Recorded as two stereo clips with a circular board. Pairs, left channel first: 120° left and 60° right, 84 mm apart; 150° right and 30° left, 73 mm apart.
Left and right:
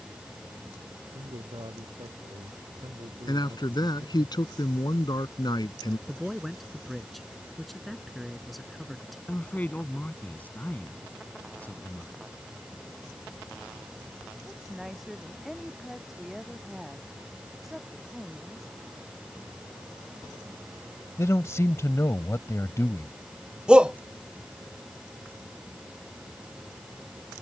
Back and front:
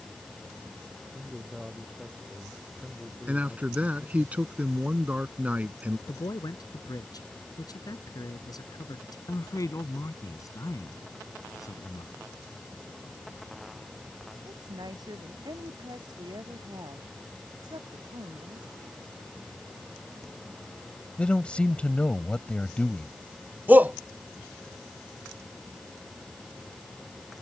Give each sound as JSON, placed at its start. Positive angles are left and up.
{"t": 1.1, "sound": "a man speaking", "azimuth_deg": -50}
{"t": 3.3, "sound": "a man speaking", "azimuth_deg": 100}
{"t": 6.1, "sound": "a man speaking", "azimuth_deg": -150}
{"t": 9.3, "sound": "a man speaking", "azimuth_deg": -170}
{"t": 14.4, "sound": "a woman speaking", "azimuth_deg": 30}
{"t": 21.2, "sound": "a man speaking", "azimuth_deg": 145}
{"t": 23.7, "sound": "a shout", "azimuth_deg": 5}